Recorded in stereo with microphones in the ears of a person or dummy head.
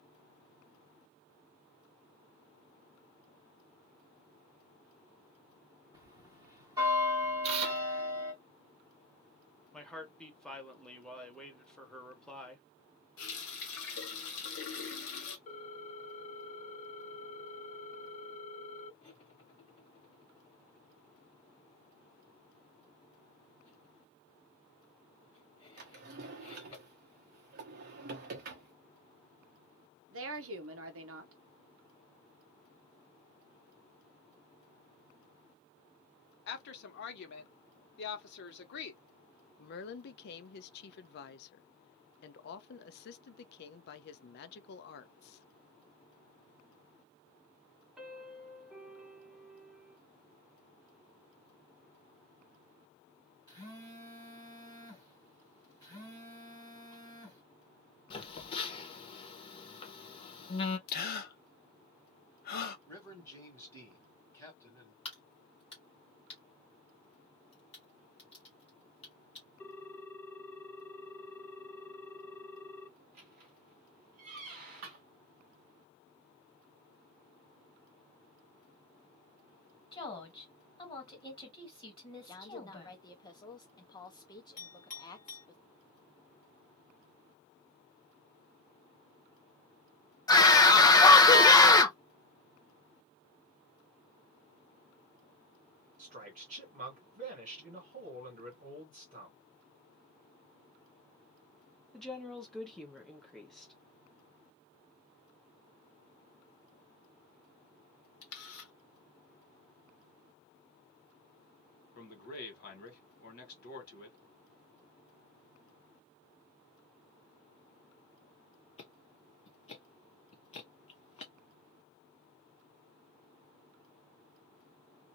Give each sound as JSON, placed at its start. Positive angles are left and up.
{"t": 5.9, "sound": "a bell", "side_deg": -20, "distance_m": 1.2}
{"t": 7.4, "sound": "tearing paper", "side_deg": -35, "distance_m": 0.9}
{"t": 9.7, "sound": "a man speaking", "side_deg": 5, "distance_m": 1.0}
{"t": 13.2, "sound": "a running tap", "side_deg": 70, "distance_m": 1.2}
{"t": 15.5, "sound": "a ringtone", "side_deg": 40, "distance_m": 0.8}
{"t": 19.0, "sound": "cutlery clinking", "side_deg": 30, "distance_m": 1.5}
{"t": 25.8, "sound": "a drawer", "side_deg": -45, "distance_m": 0.7}
{"t": 30.1, "sound": "a woman speaking", "side_deg": -65, "distance_m": 0.7}
{"t": 36.5, "sound": "a woman speaking", "side_deg": 65, "distance_m": 1.0}
{"t": 39.6, "sound": "a woman speaking", "side_deg": 55, "distance_m": 0.6}
{"t": 48.0, "sound": "a piano", "side_deg": -5, "distance_m": 0.9}
{"t": 53.5, "sound": "a phone buzzing", "side_deg": 25, "distance_m": 1.8}
{"t": 58.1, "sound": "a phone buzzing", "side_deg": 30, "distance_m": 1.0}
{"t": 60.9, "sound": "a gasp", "side_deg": 55, "distance_m": 0.8}
{"t": 62.9, "sound": "a man speaking", "side_deg": 15, "distance_m": 1.5}
{"t": 65.0, "sound": "a crack", "side_deg": 30, "distance_m": 1.7}
{"t": 69.6, "sound": "a ringtone", "side_deg": 15, "distance_m": 0.5}
{"t": 73.0, "sound": "a squeak", "side_deg": -45, "distance_m": 1.0}
{"t": 74.8, "sound": "a thud", "side_deg": -40, "distance_m": 1.0}
{"t": 79.9, "sound": "a woman speaking", "side_deg": 25, "distance_m": 1.7}
{"t": 82.3, "sound": "a woman speaking", "side_deg": 20, "distance_m": 0.9}
{"t": 84.6, "sound": "a clink", "side_deg": 40, "distance_m": 1.3}
{"t": 90.3, "sound": "a scream", "side_deg": 15, "distance_m": 0.7}
{"t": 96.0, "sound": "a man speaking", "side_deg": -50, "distance_m": 1.5}
{"t": 101.9, "sound": "a woman speaking", "side_deg": 0, "distance_m": 1.0}
{"t": 108.2, "sound": "a camera shutter", "side_deg": 80, "distance_m": 1.1}
{"t": 112.0, "sound": "a man speaking", "side_deg": 55, "distance_m": 1.5}
{"t": 118.8, "sound": "ticking", "side_deg": 35, "distance_m": 0.6}